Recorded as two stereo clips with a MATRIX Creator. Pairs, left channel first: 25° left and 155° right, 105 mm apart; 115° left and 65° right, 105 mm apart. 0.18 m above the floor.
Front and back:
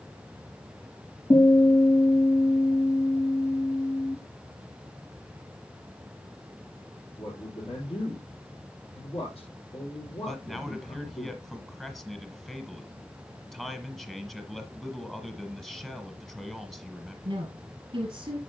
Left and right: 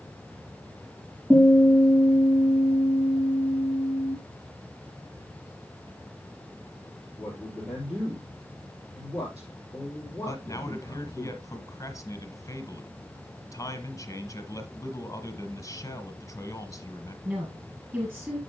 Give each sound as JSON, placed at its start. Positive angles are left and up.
{"t": 1.3, "sound": "a guitar", "azimuth_deg": 25, "distance_m": 5.0}
{"t": 7.2, "sound": "a man speaking", "azimuth_deg": 25, "distance_m": 4.5}
{"t": 10.3, "sound": "a man speaking", "azimuth_deg": 105, "distance_m": 1.4}
{"t": 17.2, "sound": "a woman speaking", "azimuth_deg": -135, "distance_m": 1.8}